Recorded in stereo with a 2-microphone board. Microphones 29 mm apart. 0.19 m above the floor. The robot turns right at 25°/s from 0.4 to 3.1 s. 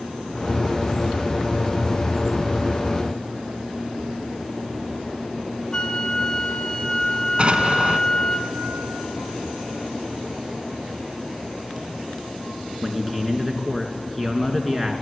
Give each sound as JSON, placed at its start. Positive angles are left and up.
{"t": 5.7, "sound": "a flute", "side_deg": 25, "distance_m": 1.1}
{"t": 7.4, "sound": "an explosion", "side_deg": -40, "distance_m": 0.9}
{"t": 12.8, "sound": "a man speaking", "side_deg": 5, "distance_m": 2.5}